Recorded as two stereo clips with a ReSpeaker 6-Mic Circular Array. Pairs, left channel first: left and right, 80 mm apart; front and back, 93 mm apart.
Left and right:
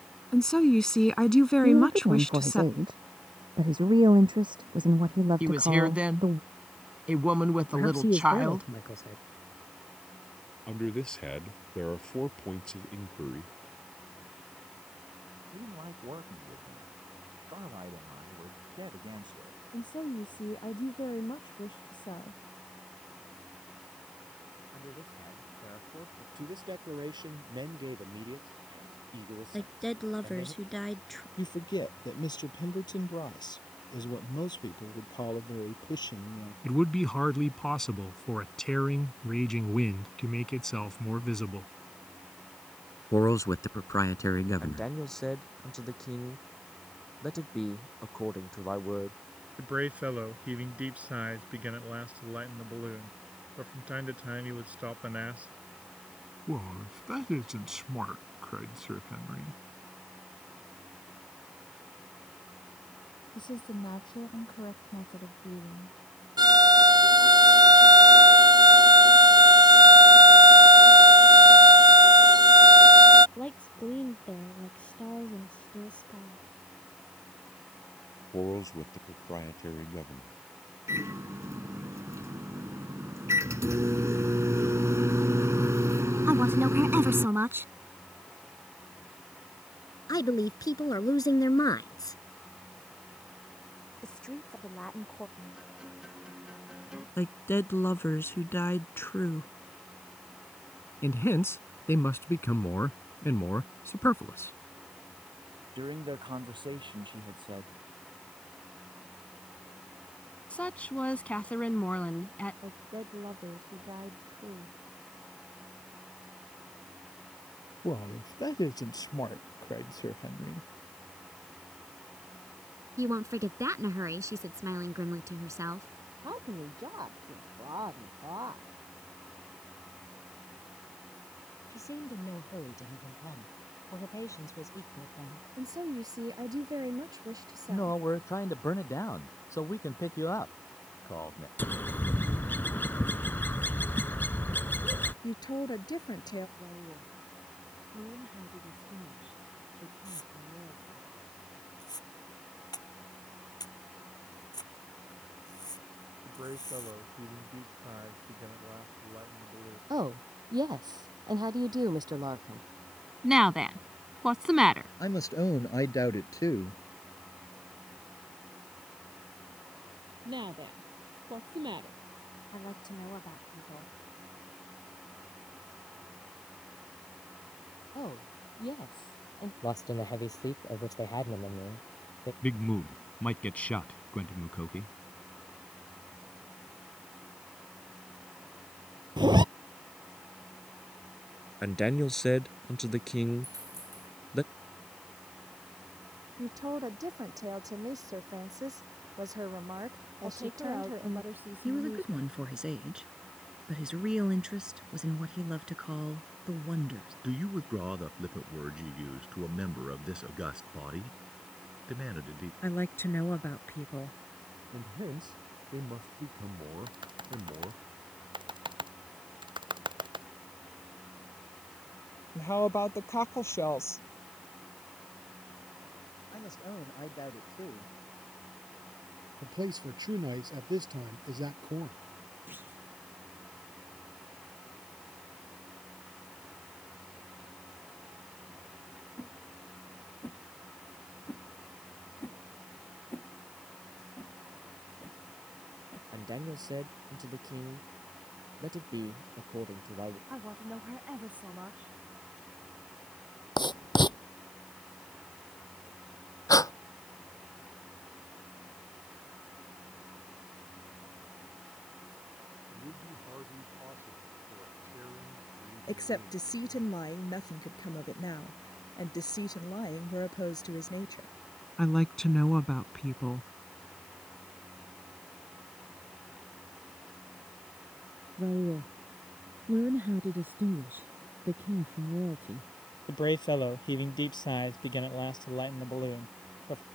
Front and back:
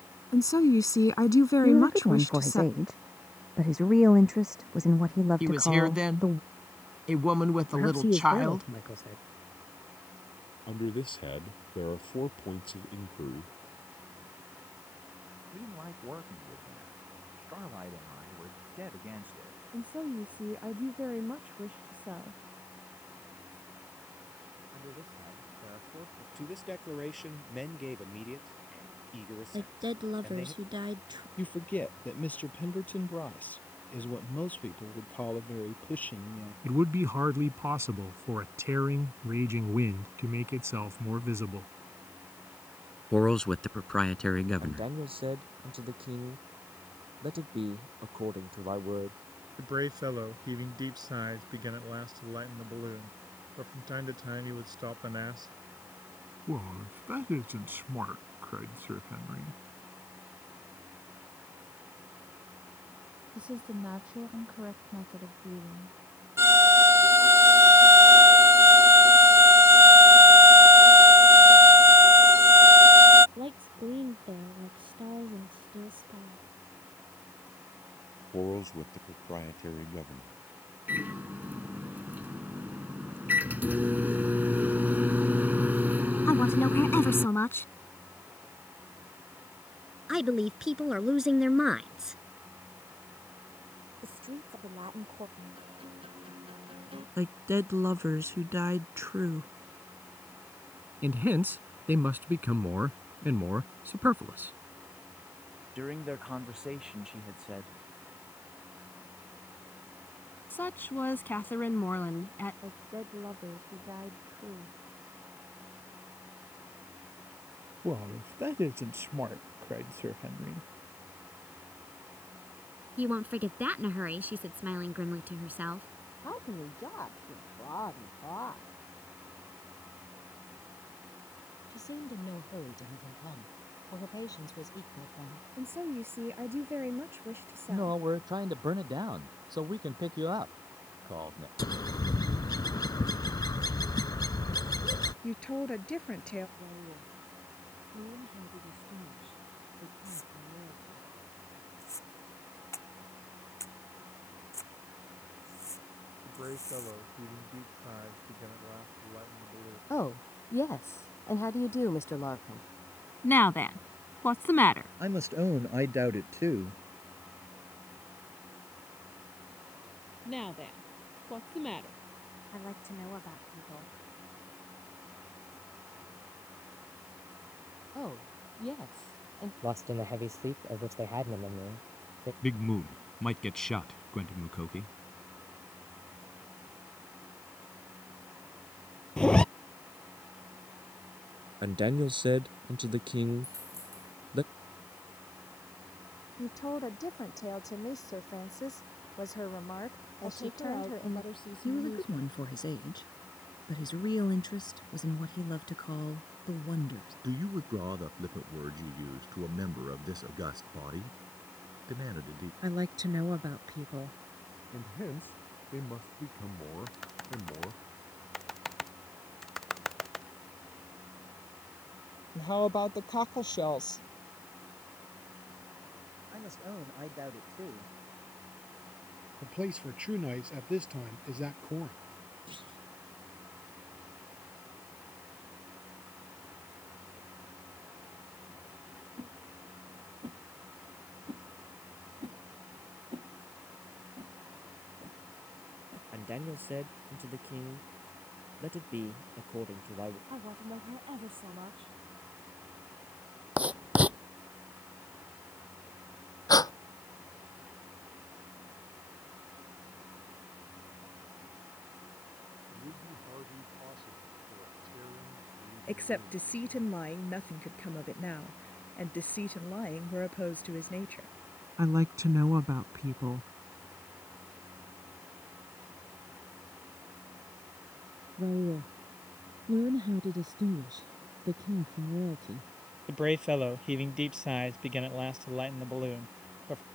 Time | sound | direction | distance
0.3 | a woman speaking | 10° left | ?
1.6 | a woman speaking | 95° right | ?
5.4 | a woman speaking | 120° right | ?
7.7 | a man speaking | 55° left | ?
10.7 | a man speaking | 10° left | ?
15.5 | a man speaking | 110° right | ?
19.7 | a woman speaking | 105° left | ?
24.7 | a man speaking | 135° left | ?
26.4 | a man speaking | 90° right | ?
29.5 | a woman speaking | 175° left | ?
31.4 | a man speaking | 70° left | ?
36.6 | a man speaking | 170° left | ?
43.1 | a man speaking | 80° left | ?
44.6 | a man speaking | 175° left | ?
49.6 | a man speaking | 160° right | ?
56.5 | a man speaking | 165° right | ?
63.4 | a woman speaking | 105° left | ?
66.4 | a violin | 120° right | ?
73.4 | a woman speaking | 165° left | ?
78.3 | a man speaking | 50° left | ?
80.9 | a microwave | 120° right | ?
86.3 | a woman speaking | 50° right | ?
90.1 | a woman speaking | 100° left | ?
94.0 | a woman speaking | 170° left | ?
95.4 | a guitar | 170° right | ?
97.2 | a woman speaking | 135° left | ?
101.0 | a man speaking | 125° left | ?
105.8 | a man speaking | 100° right | ?
110.5 | a woman speaking | 40° left | ?
112.6 | a woman speaking | 120° right | ?
117.8 | a man speaking | 120° left | ?
123.0 | a woman speaking | 115° right | ?
126.2 | a woman speaking | 55° right | ?
131.7 | a woman speaking | 45° left | ?
135.6 | a woman speaking | 120° right | ?
137.7 | a man speaking | 140° left | ?
141.6 | a bird | 30° left | ?
145.2 | a woman speaking | 80° left | ?
146.6 | a woman speaking | 165° right | ?
150.1 | tearing paper | 55° left | ?
156.2 | a man speaking | 130° right | ?
159.9 | a woman speaking | 60° right | ?
163.2 | a woman speaking | 20° right | ?
165.0 | a man speaking | 125° left | ?
170.2 | a woman speaking | 85° right | ?
172.5 | a woman speaking | 65° left | ?
177.9 | a woman speaking | 80° left | ?
179.6 | a man speaking | 125° left | ?
182.4 | a man speaking | 70° left | ?
189.2 | a zipper | 80° right | ?
191.6 | a man speaking | 175° left | ?
193.4 | a dropped coin | 130° right | ?
196.4 | a woman speaking | 50° right | ?
200.2 | a woman speaking | 25° right | ?
201.6 | a woman speaking | 10° right | ?
207.2 | a man speaking | 165° right | ?
212.6 | a woman speaking | 145° left | ?
214.7 | a man speaking | 70° right | ?
216.9 | typing on a keyboard | 85° right | ?
222.3 | a woman speaking | 35° left | ?
226.3 | a man speaking | 125° left | ?
229.4 | a man speaking | 105° right | ?
232.5 | a clunk | 155° right | ?
239.2 | a whoosh | 155° left | ?
246.1 | a man speaking | 115° right | ?
250.3 | a woman speaking | 160° right | ?
253.6 | writing | 105° left | ?
256.5 | breathing | 45° left | ?
262.7 | a man speaking | 150° right | ?
265.9 | a woman speaking | 70° left | ?
271.8 | a woman speaking | 170° left | ?
278.4 | a woman speaking | 150° right | ?
283.1 | a man speaking | 100° left | ?